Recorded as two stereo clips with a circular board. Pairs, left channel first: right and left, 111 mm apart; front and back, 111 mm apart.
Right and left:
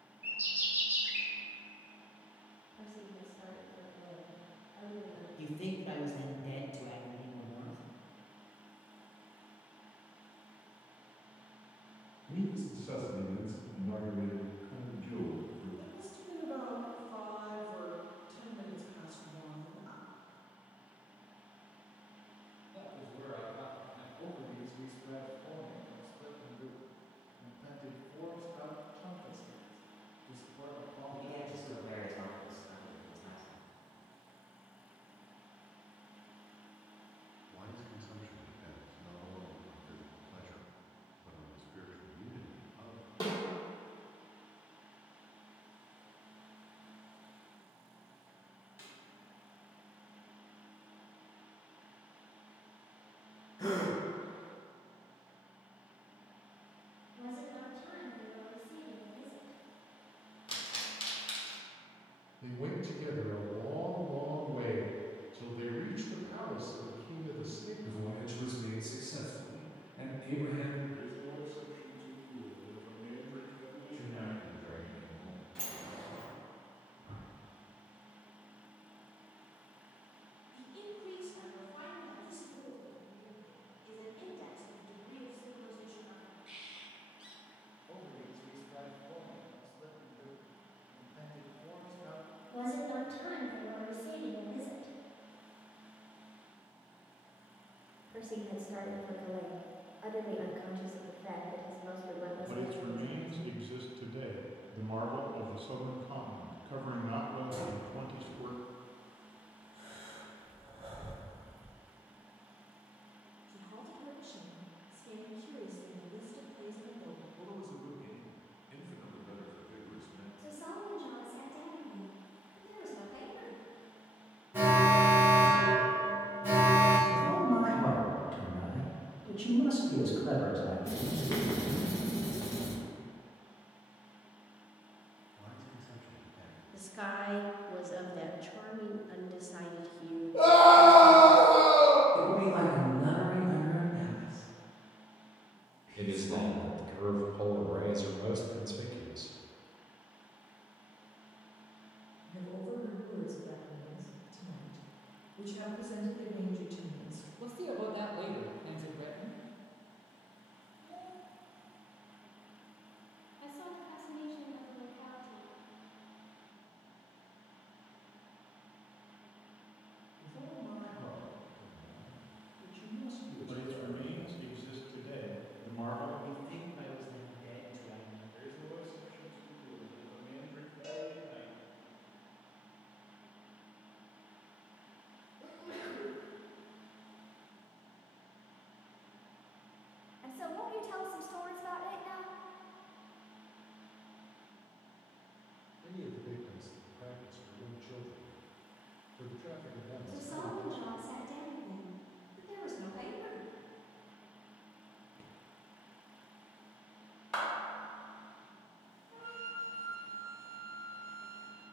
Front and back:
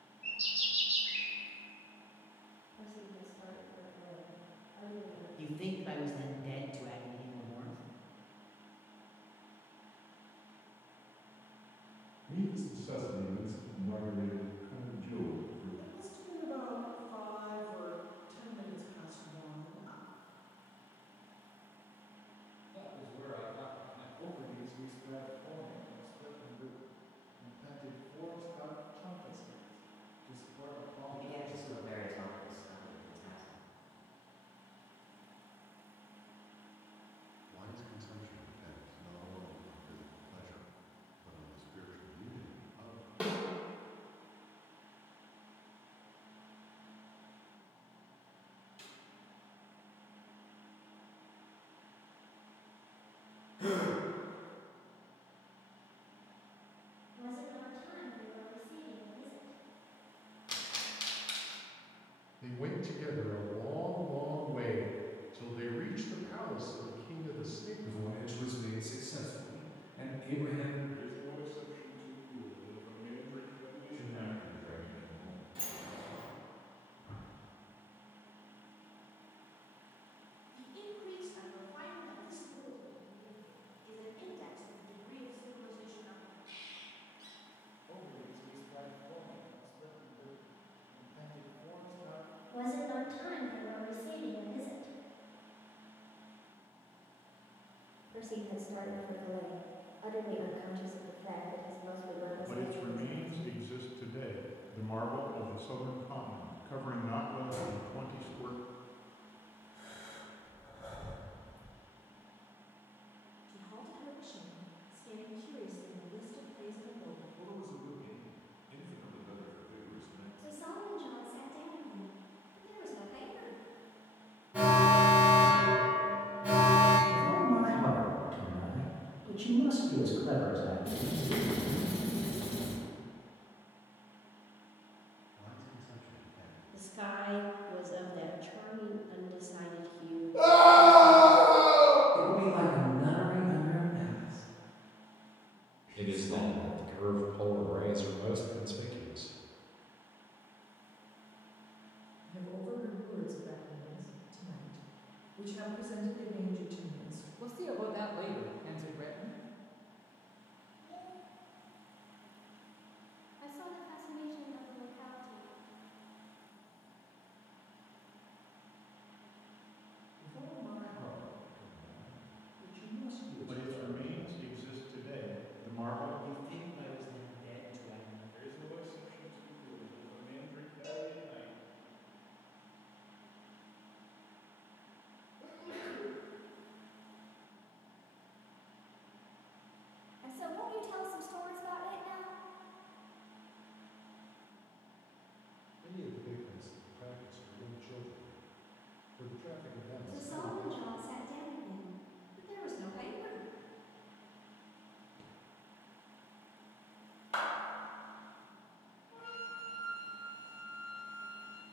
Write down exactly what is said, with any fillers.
Do you think if I was then dead to add anything more warmth? Meat sustenance marinated kind of jewel. It must have been about five or ten minutes past one. That was where I got my overuse we spread forming and split and root and planted four stout trumpet stands to support a palm. You can't just go very top of the sky with this hassle. Wine's consumption depends not only on physical pleasure, but on the spiritual unity of Was it about time they were receiving a visit? They went together a long, long way till they reached the palace of the king of the city. The voyage was made successfully, and Abraham and his wife substituted from every to not drag home. The increase and refinement of this world is an index of the degree of civilization of man. Overuse we spread forming and split and root and planted four stout. Was it about time they were receiving a visit? Percy had started for delay, utterly unconscious of the fact that his most relentless. But its remains exist today, the marble of the southern continent, covering not less than twenty square. She halted her machine, scanning curiously the list of plays in the building. Well, it was a routine, infinitely better for vigorous men. So Solomon John sat down with me, but there was no paper. But you must be as clever as I am. The sky was of that charming, undecided hue. Oh! It would be like a nunnery under a palace. It is then that the curved polar rays are most conspicuous. I have overheard words of that news tonight, which have presented their danger to me. We'll see about that later, answered Breton. I saw the fascination of the locality. With all my heart, but you must be. But its remains exist today. The marble. You think I was then dead to add another? There's no exception to the rule. If a man drinks all the night. And so won't you tell us some stories about it now? Many of the big ones that practice for young children. For the traffic events. So Solomon John sat down with them, but there was no paper.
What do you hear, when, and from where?
0.2 s a bird: 160° left, 0.5 m
2.7 s a woman speaking: 10° right, 2.0 m
5.4 s a man speaking: 85° right, 0.8 m
12.3 s a man speaking: 165° right, 2.0 m
15.8 s a woman speaking: 5° right, 1.4 m
22.7 s a man speaking: 5° left, 1.8 m
24.2 s a man speaking: 160° right, 1.8 m
31.1 s a man speaking: 35° right, 1.4 m
37.5 s a man speaking: 160° left, 0.6 m
43.2 s a snare drum: 110° right, 1.3 m
48.8 s a snare drum: 160° left, 1.1 m
53.6 s a gasp: 35° right, 0.6 m
57.1 s a woman speaking: 160° right, 2.0 m
60.5 s a pop: 50° right, 1.0 m
62.4 s a man speaking: 80° left, 0.8 m
67.8 s a man speaking: 40° right, 1.3 m
70.9 s a man speaking: 20° left, 1.1 m
73.9 s a man speaking: straight behind, 1.9 m
75.5 s a sliding door: 170° right, 1.2 m
77.0 s a whoosh: 45° left, 0.5 m
80.5 s a woman speaking: 55° right, 1.2 m
86.5 s a bird: 165° left, 0.7 m
87.9 s a man speaking: 10° right, 0.9 m
92.5 s a woman speaking: 60° right, 1.1 m
98.1 s a woman speaking: 165° left, 0.9 m
102.5 s a man speaking: 65° left, 0.6 m
107.5 s breathing: 55° left, 1.0 m
113.5 s a woman speaking: 85° left, 0.6 m
117.4 s a man speaking: straight behind, 1.0 m
120.4 s a woman speaking: 30° right, 1.4 m
124.5 s an alarm: 125° left, 0.7 m
127.1 s a man speaking: 175° right, 1.9 m
130.8 s writing: 30° right, 0.7 m
135.3 s a man speaking: 5° right, 1.3 m
136.7 s a woman speaking: straight behind, 0.6 m
140.3 s a scream: 55° right, 1.0 m
142.1 s a woman speaking: straight behind, 1.3 m
146.0 s a man speaking: 140° left, 0.6 m
152.3 s a woman speaking: 105° right, 1.1 m
157.4 s a man speaking: 120° left, 0.6 m
160.8 s a child speaking: 15° left, 1.1 m
163.4 s a woman speaking: 60° right, 0.6 m
170.2 s a man speaking: 110° right, 1.0 m
173.5 s a man speaking: 120° right, 0.8 m
176.2 s a man speaking: 170° right, 1.2 m
178.3 s a man speaking: 15° left, 1.6 m
180.8 s a cowbell: 175° left, 1.1 m
185.4 s a sneeze: 5° right, 1.4 m
190.2 s a woman speaking: 170° right, 0.5 m
195.8 s a man speaking: straight ahead, 1.5 m
200.1 s a woman speaking: 30° left, 1.0 m
205.2 s a rattle: 160° right, 0.5 m
207.3 s a clap: 5° right, 1.7 m
209.1 s a flute: 20° left, 1.0 m